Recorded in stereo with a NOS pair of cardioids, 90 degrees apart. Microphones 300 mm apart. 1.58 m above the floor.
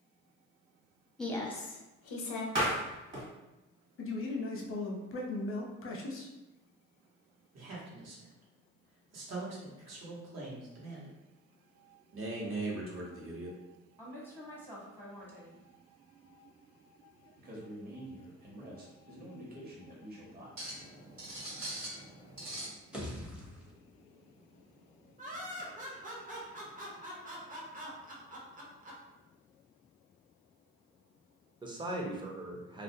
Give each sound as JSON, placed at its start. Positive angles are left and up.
{"t": 1.2, "sound": "a woman speaking", "azimuth_deg": 0, "distance_m": 0.7}
{"t": 2.5, "sound": "a door slam", "azimuth_deg": -40, "distance_m": 1.4}
{"t": 4.0, "sound": "a man speaking", "azimuth_deg": 45, "distance_m": 0.6}
{"t": 7.5, "sound": "a man speaking", "azimuth_deg": -60, "distance_m": 1.1}
{"t": 12.1, "sound": "a man speaking", "azimuth_deg": -45, "distance_m": 1.0}
{"t": 14.0, "sound": "a woman speaking", "azimuth_deg": -5, "distance_m": 0.8}
{"t": 17.4, "sound": "a man speaking", "azimuth_deg": -30, "distance_m": 1.0}
{"t": 20.6, "sound": "a clink", "azimuth_deg": -50, "distance_m": 1.3}
{"t": 22.9, "sound": "a pop", "azimuth_deg": -5, "distance_m": 0.6}
{"t": 25.2, "sound": "laughter", "azimuth_deg": -25, "distance_m": 0.7}
{"t": 31.6, "sound": "a man speaking", "azimuth_deg": -15, "distance_m": 0.6}